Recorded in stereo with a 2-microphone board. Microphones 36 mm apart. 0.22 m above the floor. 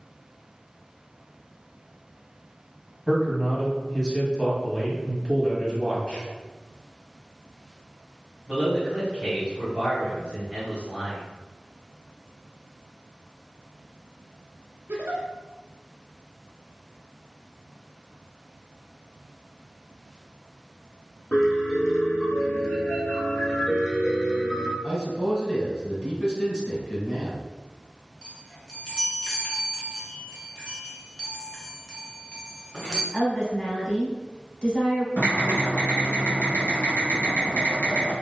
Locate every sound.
3.1 s a man speaking: 20° left (ahead or behind), 1.4 m
8.5 s a man speaking: 20° left (ahead or behind), 1.7 m
14.9 s a giggle: 70° right (ahead or behind), 1.1 m
21.3 s a piano: 30° left (ahead or behind), 2.0 m
24.8 s a man speaking: 20° left (ahead or behind), 1.8 m
28.2 s a chime: 20° left (ahead or behind), 1.5 m
33.1 s a woman speaking: 30° left (ahead or behind), 2.0 m
35.2 s typing on a keyboard: 60° left (ahead or behind), 1.6 m